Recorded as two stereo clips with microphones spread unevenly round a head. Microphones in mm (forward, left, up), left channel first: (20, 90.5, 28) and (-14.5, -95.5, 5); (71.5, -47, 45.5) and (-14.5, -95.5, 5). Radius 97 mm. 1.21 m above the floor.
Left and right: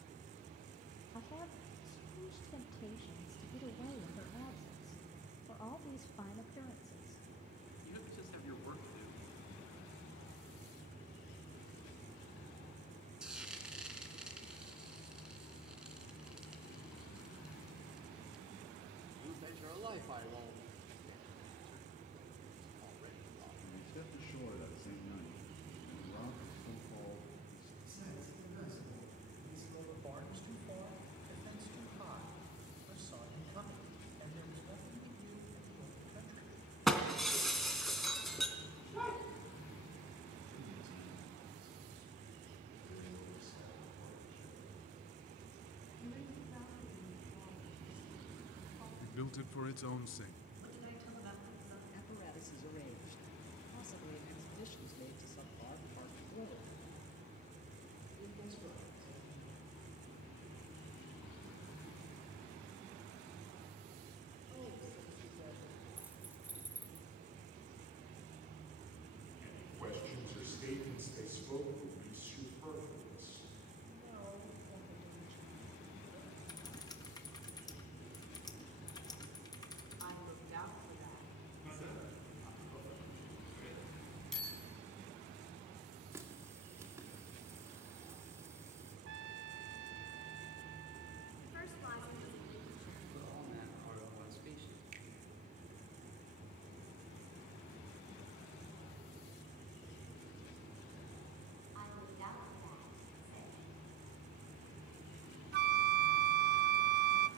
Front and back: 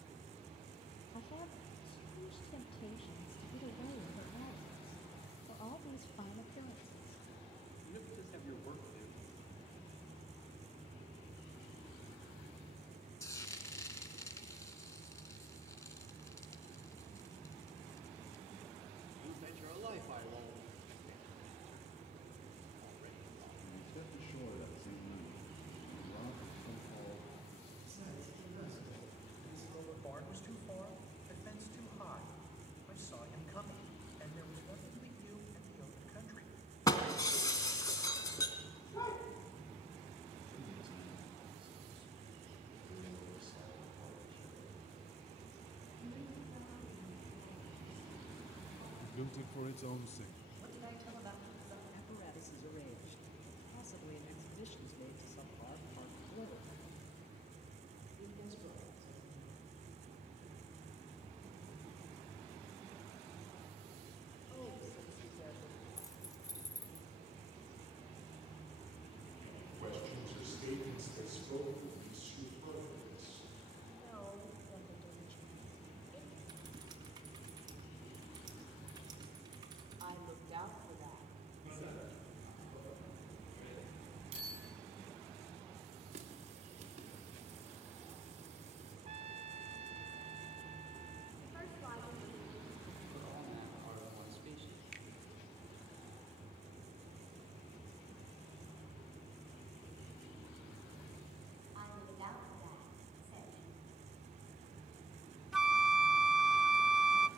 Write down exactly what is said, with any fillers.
I have strange temptations to get away in her absence, for all these fine appearances. You don't just have your work to do. You bet your life I won't. Get the shore that same night. Rock from fall. Says it's impossible. His little barn was too far, the fence too high. I saw him coming, and there was nothing but you and the open country. Looted for its own sake. What did I tell about how some apparatus is arranged? Possibly an expedition is made to some far part of the globe. Questions or statements they spoke will be superfluous. No, nothing to mention. I looked out for that. First line. But all men are of one species. I looked out for that.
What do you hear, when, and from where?
1.1 s a woman speaking: 5° left, 1.1 m
7.8 s a man speaking: 75° left, 2.5 m
13.2 s frying: 10° right, 2.5 m
19.1 s a man speaking: 165° right, 2.5 m
23.6 s a man speaking: 35° left, 2.5 m
27.8 s a man speaking: 150° right, 9 m
29.9 s a man speaking: 30° right, 5 m
36.9 s breaking glass: 5° right, 2.5 m
40.5 s a man speaking: 115° right, 8.5 m
46.0 s a woman speaking: 175° left, 8.5 m
49.0 s a man speaking: 70° left, 0.9 m
50.6 s a man speaking: 100° right, 8.5 m
51.9 s a man speaking: 30° left, 2 m
58.2 s a woman speaking: 165° right, 3.5 m
64.5 s a woman speaking: 35° right, 5 m
66.0 s keys jangling: 15° right, 1.4 m
69.4 s a man speaking: straight behind, 10 m
73.8 s a woman speaking: 45° right, 5.5 m
76.5 s typing on a keyboard: 150° left, 1.6 m
80.0 s a woman speaking: 120° right, 4 m
81.7 s a bicycle bell: 165° left, 8.5 m
86.1 s a running tap: straight behind, 2 m
89.0 s a trumpet: 130° right, 0.6 m
91.4 s a woman speaking: 115° left, 3.5 m
93.1 s a man speaking: 145° right, 3.5 m
94.9 s a finger snap: 55° right, 2.5 m
101.8 s a woman speaking: 120° right, 8.5 m
105.5 s a flute: 55° right, 0.7 m